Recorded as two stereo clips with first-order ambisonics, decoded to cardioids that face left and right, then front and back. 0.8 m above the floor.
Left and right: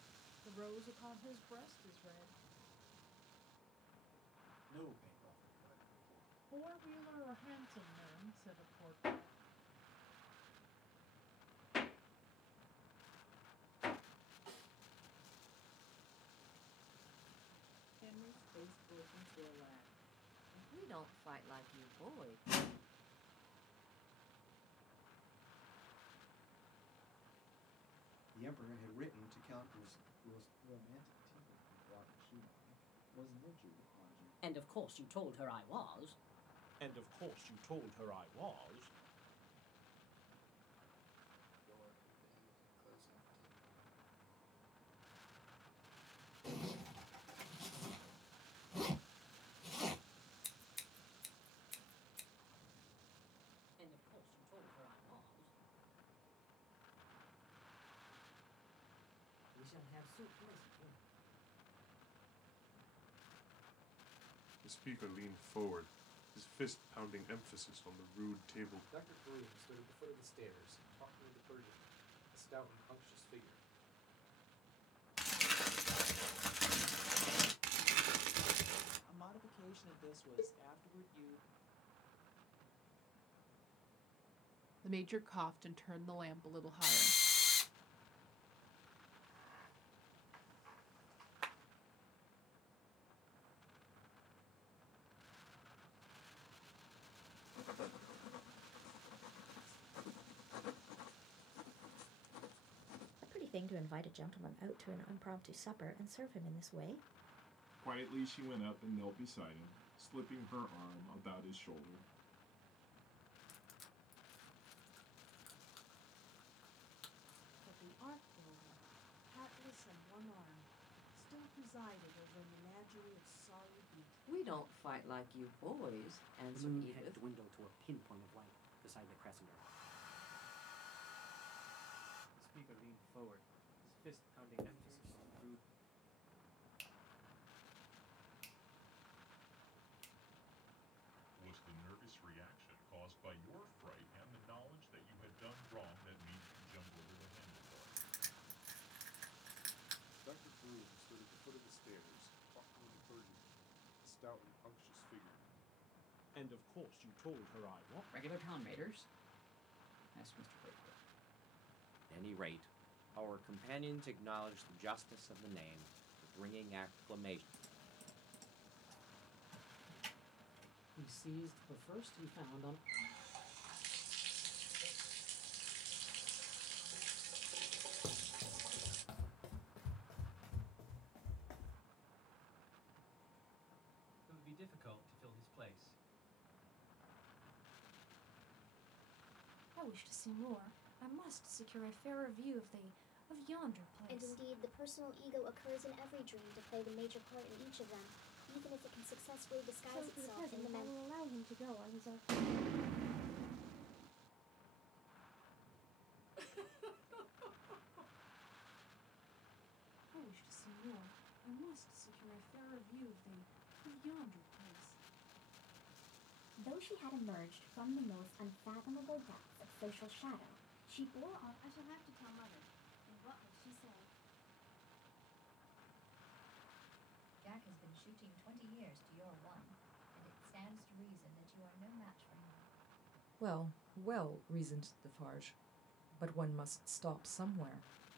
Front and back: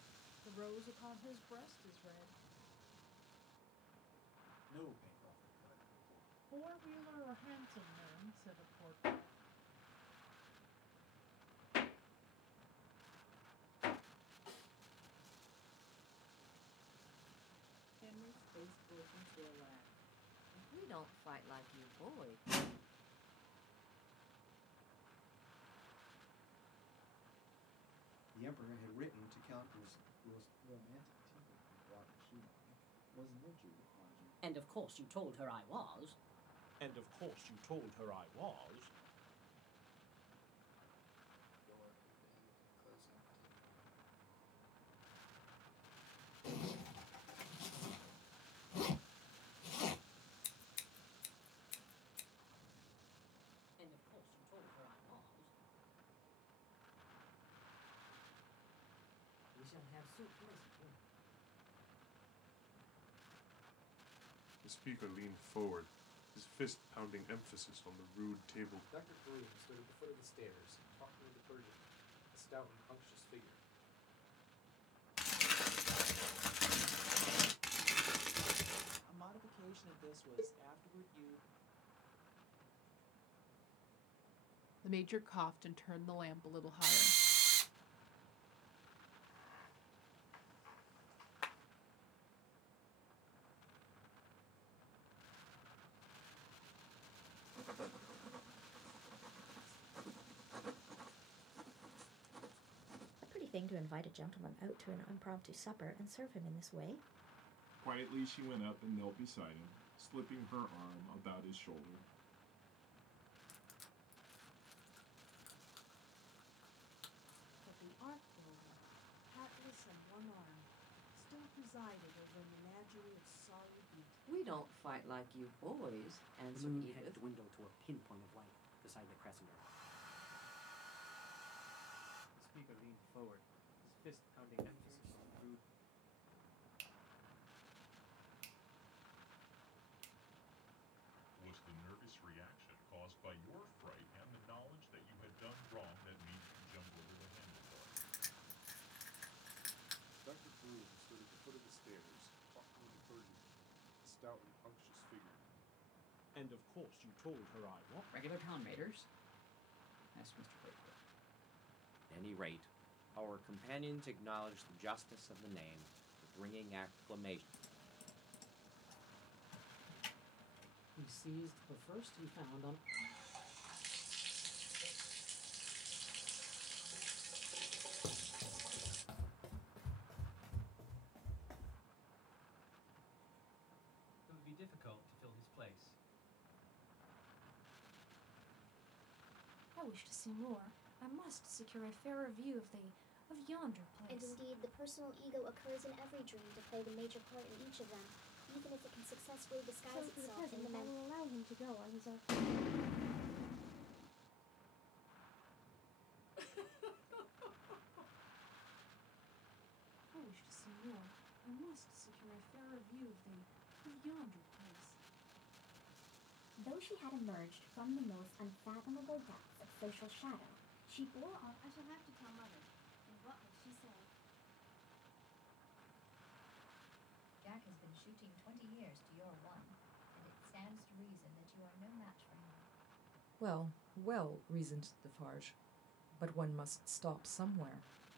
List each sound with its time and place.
0.5 s a woman speaking: 15° right, 0.7 m
4.7 s a man speaking: 30° right, 1.3 m
6.5 s a woman speaking: 160° right, 1.0 m
9.0 s hammering: 20° left, 0.7 m
14.5 s a snare drum: 45° right, 2 m
18.0 s a woman speaking: 80° left, 1.8 m
20.7 s a woman speaking: 15° right, 0.7 m
22.5 s a whoosh: 70° left, 2 m
28.3 s a man speaking: 15° left, 1.6 m
30.6 s a man speaking: 95° left, 1.4 m
34.4 s a man speaking: 120° left, 1.0 m
36.8 s a man speaking: 145° right, 0.7 m
41.7 s a microwave: 30° right, 2 m
46.4 s a zipper: 10° left, 1.3 m
50.4 s scissors: 5° left, 0.6 m
53.8 s a man speaking: 15° right, 2 m
59.5 s a man speaking: 35° left, 1.7 m
64.6 s a man speaking: 25° left, 1.0 m
68.9 s a man speaking: 35° right, 2.5 m
75.2 s crumpling: straight ahead, 0.9 m
77.6 s crumpling: 90° right, 0.7 m
79.1 s a woman speaking: 135° left, 1.0 m
80.4 s a cowbell: 80° left, 1.1 m
84.8 s a woman speaking: 15° right, 0.5 m
86.8 s a drill: 150° left, 0.7 m
89.2 s a crack: 20° right, 3 m
91.4 s a clap: 35° right, 0.8 m
97.5 s writing: 100° left, 0.6 m
103.2 s a woman speaking: 125° right, 0.7 m
107.8 s a man speaking: 170° right, 1.0 m
113.5 s crushing: 40° left, 1.1 m
117.7 s a woman speaking: 15° left, 1.3 m
124.3 s a woman speaking: 120° left, 1.2 m
126.5 s a man speaking: 85° right, 0.7 m
129.6 s a hair dryer: 70° left, 1.7 m
132.4 s a man speaking: 10° right, 0.8 m
134.6 s a finger snap: 165° right, 0.7 m
141.4 s a man speaking: 15° right, 3 m
148.0 s crushing: 70° right, 2 m
150.3 s a man speaking: 130° left, 0.9 m
156.3 s a man speaking: 50° left, 0.5 m
158.1 s a man speaking: 10° left, 1.2 m
162.1 s a man speaking: 105° right, 0.6 m
167.5 s typing on a keyboard: 15° right, 3 m
171.0 s a man speaking: 35° left, 1.2 m
172.9 s a running tap: 105° right, 0.5 m
178.0 s running footsteps: 20° left, 1.1 m; by 181.8 s 85° left, 2 m
184.3 s a man speaking: 15° right, 3 m
189.8 s a woman speaking: 125° right, 0.8 m
194.1 s a woman speaking: 85° left, 2.5 m
199.9 s a woman speaking: 25° right, 0.6 m
202.3 s an explosion: 45° right, 0.5 m
206.4 s a giggle: 10° right, 2 m
210.1 s a woman speaking: 95° left, 2 m
216.6 s a woman speaking: 55° left, 1.3 m
221.6 s a woman speaking: 75° left, 1.5 m
227.4 s a woman speaking: 20° right, 3 m
233.4 s a woman speaking: 140° right, 0.7 m